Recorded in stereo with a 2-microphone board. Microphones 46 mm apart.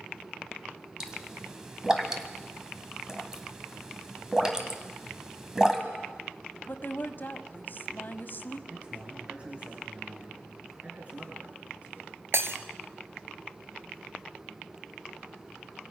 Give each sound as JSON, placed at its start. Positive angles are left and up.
{"t": 1.0, "sound": "a pop", "side_deg": -15, "distance_m": 2.5}
{"t": 6.7, "sound": "a woman speaking", "side_deg": 50, "distance_m": 1.6}
{"t": 8.7, "sound": "a man speaking", "side_deg": -30, "distance_m": 4.5}
{"t": 12.3, "sound": "breaking glass", "side_deg": -65, "distance_m": 1.7}